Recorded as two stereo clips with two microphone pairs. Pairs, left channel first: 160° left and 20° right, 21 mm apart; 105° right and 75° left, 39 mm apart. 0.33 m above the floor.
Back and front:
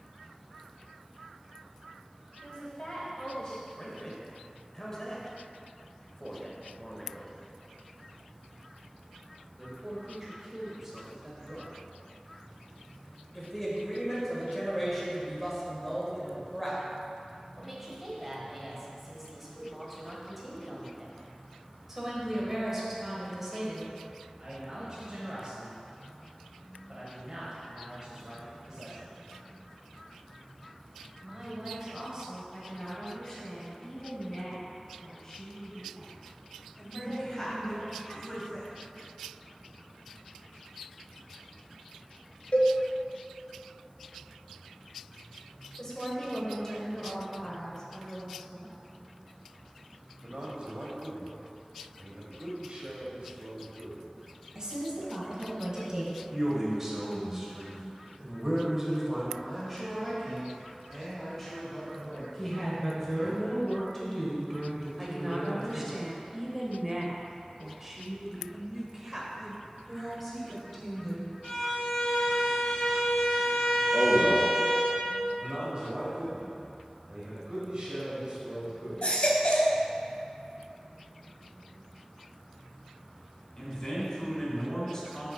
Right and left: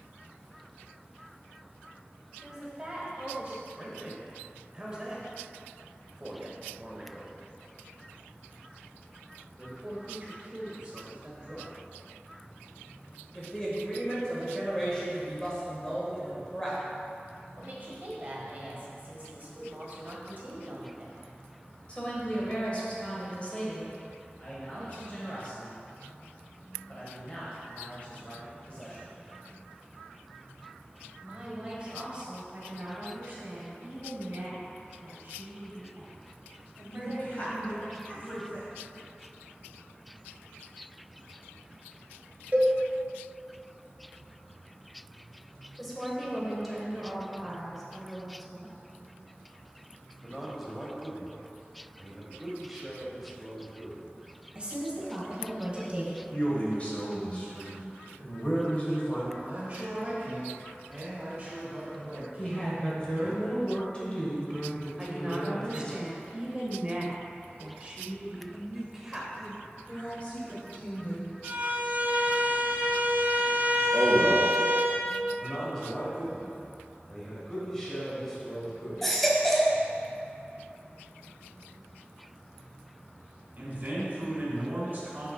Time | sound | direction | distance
2.4 | a woman speaking | 150° left | 1.7 m
3.8 | a man speaking | 120° left | 1.0 m
9.6 | a man speaking | 35° left | 1.0 m
13.3 | a man speaking | 130° right | 1.4 m
17.6 | a woman speaking | 55° left | 1.3 m
21.9 | a woman speaking | 95° right | 1.4 m
24.4 | a man speaking | 70° right | 1.3 m
31.2 | a woman speaking | 20° left | 1.3 m
32.5 | a woman speaking | 100° left | 2.0 m
36.8 | a woman speaking | 145° right | 1.9 m
42.5 | a cowbell | 125° left | 1.0 m
45.8 | a woman speaking | 165° left | 1.1 m
50.2 | a man speaking | 20° right | 1.2 m
54.5 | a woman speaking | 20° left | 1.4 m
56.3 | a man speaking | 95° right | 1.4 m
59.4 | a man speaking | 80° left | 1.4 m
62.4 | a woman speaking | 145° right | 1.2 m
65.0 | a woman speaking | 40° left | 1.0 m
68.5 | a woman speaking | 5° left | 0.8 m
69.9 | a woman speaking | 120° right | 1.8 m
71.4 | a violin | 105° left | 1.3 m
73.9 | a man speaking | 110° left | 0.9 m
75.4 | a man speaking | 35° right | 1.9 m
79.0 | a baby crying | 170° left | 0.8 m
83.6 | a man speaking | 110° left | 2 m